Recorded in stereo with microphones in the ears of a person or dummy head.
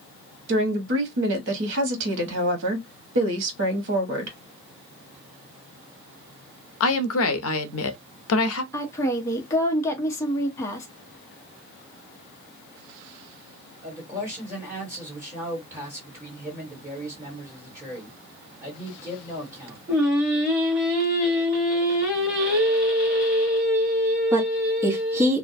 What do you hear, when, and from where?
0.5 s a woman speaking: 70° right (ahead or behind), 1.1 m
6.8 s a woman speaking: 75° left (ahead or behind), 0.6 m
8.7 s a woman speaking: 15° left (ahead or behind), 0.9 m
13.8 s a man speaking: 15° right (ahead or behind), 1.6 m
19.9 s singing: 5° right (ahead or behind), 1.5 m
24.3 s a woman speaking: 15° right (ahead or behind), 1.1 m